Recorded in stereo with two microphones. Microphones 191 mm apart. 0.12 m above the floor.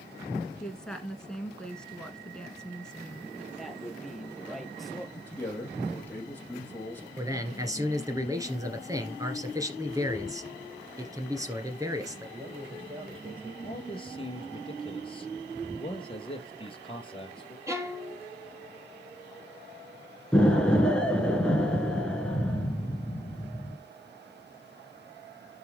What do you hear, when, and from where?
0.6 s a woman speaking: 5° left (ahead or behind), 1.6 m
3.6 s a man speaking: centre (ahead or behind), 2.5 m
5.2 s a man speaking: 10° left (ahead or behind), 5 m
7.2 s a man speaking: 15° right (ahead or behind), 1.9 m
12.3 s a man speaking: 25° right (ahead or behind), 3 m
13.6 s a man speaking: 25° left (ahead or behind), 2.0 m
17.7 s a violin: 15° right (ahead or behind), 2.5 m
20.3 s an explosion: 5° left (ahead or behind), 1.5 m